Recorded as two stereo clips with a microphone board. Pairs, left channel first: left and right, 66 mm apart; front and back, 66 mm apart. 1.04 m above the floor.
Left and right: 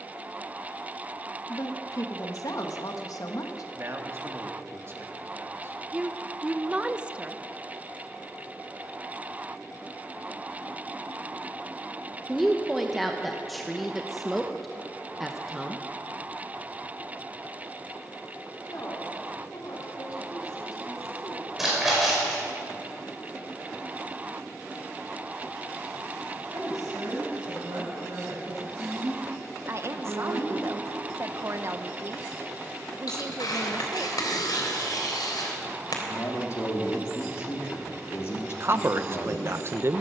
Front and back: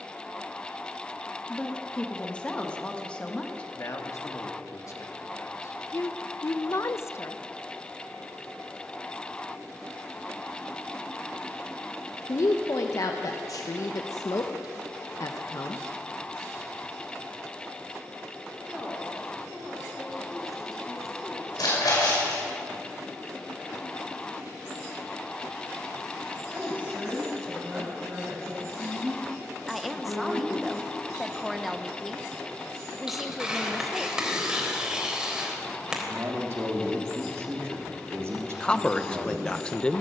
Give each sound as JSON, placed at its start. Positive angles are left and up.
{"t": 1.5, "sound": "a woman speaking", "azimuth_deg": 70, "distance_m": 1.5}
{"t": 3.7, "sound": "a man speaking", "azimuth_deg": -40, "distance_m": 1.7}
{"t": 5.9, "sound": "a woman speaking", "azimuth_deg": -20, "distance_m": 0.5}
{"t": 12.3, "sound": "a woman speaking", "azimuth_deg": 0, "distance_m": 0.8}
{"t": 18.6, "sound": "a woman speaking", "azimuth_deg": 85, "distance_m": 3.0}
{"t": 21.6, "sound": "a splash", "azimuth_deg": -5, "distance_m": 6.0}
{"t": 26.5, "sound": "a woman speaking", "azimuth_deg": -115, "distance_m": 6.0}
{"t": 29.7, "sound": "a woman speaking", "azimuth_deg": -95, "distance_m": 0.9}
{"t": 33.1, "sound": "tearing paper", "azimuth_deg": 100, "distance_m": 3.0}
{"t": 36.1, "sound": "a man speaking", "azimuth_deg": 135, "distance_m": 2.5}
{"t": 38.6, "sound": "a man speaking", "azimuth_deg": -70, "distance_m": 0.6}